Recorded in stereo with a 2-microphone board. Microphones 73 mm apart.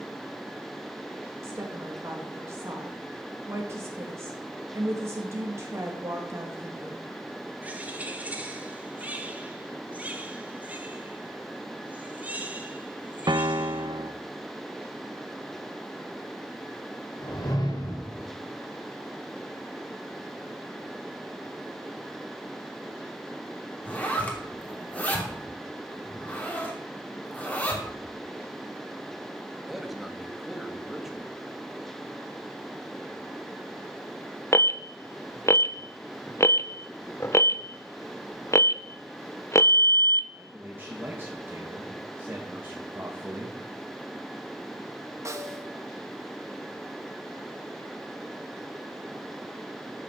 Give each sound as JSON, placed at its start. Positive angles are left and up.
{"t": 1.4, "sound": "a woman speaking", "side_deg": -40, "distance_m": 2.0}
{"t": 7.6, "sound": "a bird", "side_deg": -20, "distance_m": 1.4}
{"t": 13.3, "sound": "a piano", "side_deg": -75, "distance_m": 0.6}
{"t": 17.2, "sound": "a whoosh", "side_deg": 80, "distance_m": 2.5}
{"t": 23.9, "sound": "a zipper", "side_deg": 20, "distance_m": 2.5}
{"t": 29.7, "sound": "a man speaking", "side_deg": 0, "distance_m": 1.9}
{"t": 34.5, "sound": "an alarm", "side_deg": 40, "distance_m": 0.6}
{"t": 40.3, "sound": "a man speaking", "side_deg": -30, "distance_m": 1.6}
{"t": 45.2, "sound": "a snare drum", "side_deg": -45, "distance_m": 1.1}